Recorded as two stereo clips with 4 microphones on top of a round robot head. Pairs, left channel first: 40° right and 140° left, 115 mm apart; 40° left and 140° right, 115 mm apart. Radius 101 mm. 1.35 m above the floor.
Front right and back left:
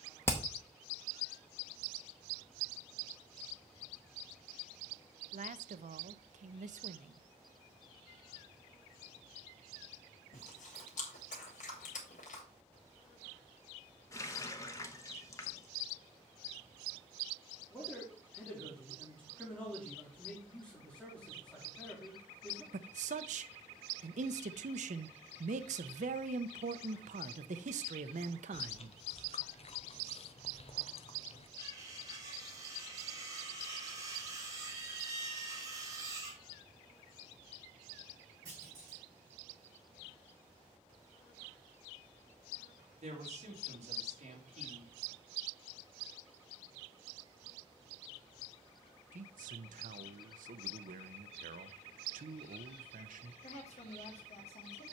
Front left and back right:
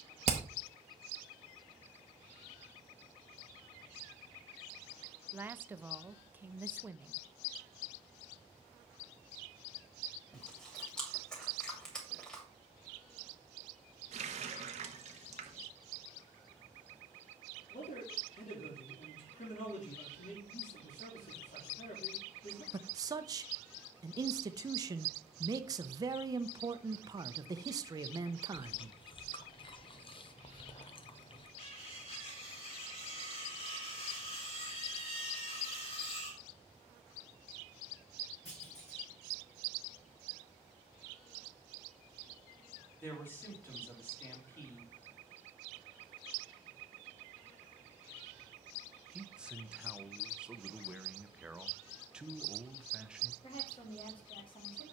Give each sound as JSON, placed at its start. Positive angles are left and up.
{"t": 0.3, "sound": "hammering", "azimuth_deg": -105, "distance_m": 0.8}
{"t": 5.3, "sound": "a woman speaking", "azimuth_deg": 145, "distance_m": 0.6}
{"t": 10.3, "sound": "chewing", "azimuth_deg": -45, "distance_m": 2.5}
{"t": 14.1, "sound": "a running tap", "azimuth_deg": -105, "distance_m": 0.8}
{"t": 17.7, "sound": "a man speaking", "azimuth_deg": 45, "distance_m": 4.0}
{"t": 22.7, "sound": "a man speaking", "azimuth_deg": 160, "distance_m": 0.6}
{"t": 28.5, "sound": "chewing", "azimuth_deg": -5, "distance_m": 0.8}
{"t": 31.6, "sound": "cutlery clinking", "azimuth_deg": 80, "distance_m": 2.5}
{"t": 38.5, "sound": "a clunk", "azimuth_deg": 75, "distance_m": 5.5}
{"t": 43.0, "sound": "a man speaking", "azimuth_deg": 110, "distance_m": 2.5}
{"t": 49.1, "sound": "a man speaking", "azimuth_deg": 135, "distance_m": 0.7}
{"t": 53.4, "sound": "a woman speaking", "azimuth_deg": -10, "distance_m": 3.0}